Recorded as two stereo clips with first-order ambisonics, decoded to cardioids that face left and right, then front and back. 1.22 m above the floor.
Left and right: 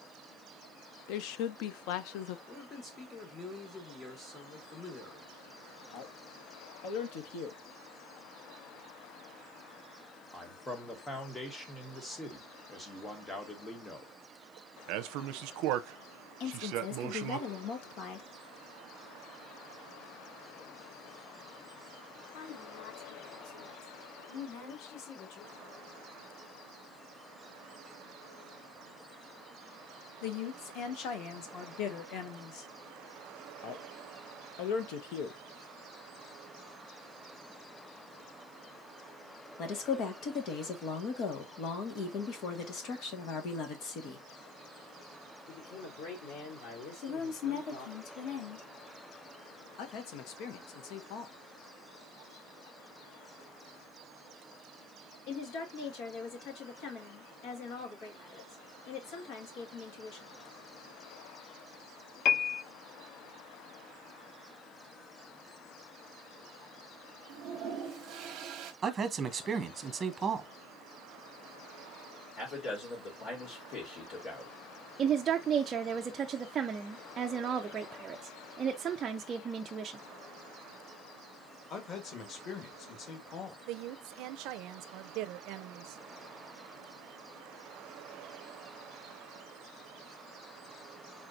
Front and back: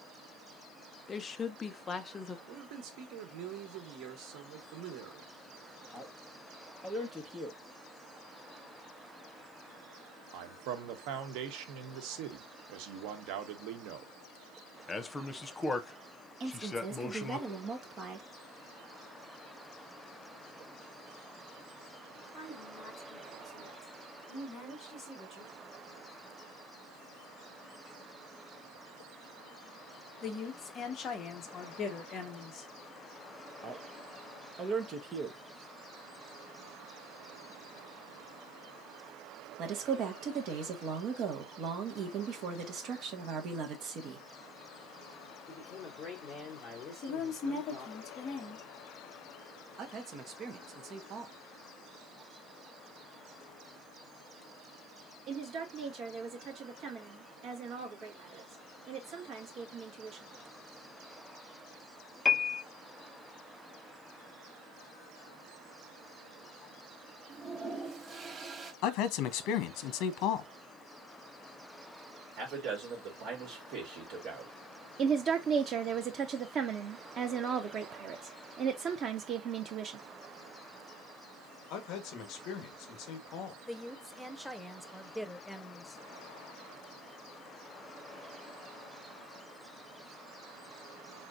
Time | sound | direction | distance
1.1 | a woman speaking | 70° left | 0.6 m
2.5 | a man speaking | 160° left | 1.8 m
5.9 | a man speaking | 90° left | 1.6 m
10.3 | a man speaking | 170° left | 1.3 m
14.9 | a man speaking | 75° right | 0.6 m
16.4 | a woman speaking | 120° left | 1.4 m
22.3 | a woman speaking | 95° left | 4 m
24.3 | a woman speaking | 80° left | 4 m
30.2 | a woman speaking | 60° left | 1.5 m
33.6 | a man speaking | 115° left | 1.1 m
39.6 | a woman speaking | 130° left | 1.6 m
45.5 | a man speaking | 70° left | 3 m
47.0 | a woman speaking | 65° left | 1.6 m
49.8 | a man speaking | 120° left | 1.1 m
55.3 | a woman speaking | 125° left | 2.5 m
62.2 | a piano | 75° left | 0.7 m
67.3 | a toilet flushing | 120° right | 1.1 m
68.8 | a man speaking | 20° right | 0.7 m
72.4 | a man speaking | 140° left | 2.5 m
75.0 | a woman speaking | 145° right | 0.5 m
81.7 | a man speaking | 40° left | 1.3 m
83.7 | a woman speaking | 90° right | 0.5 m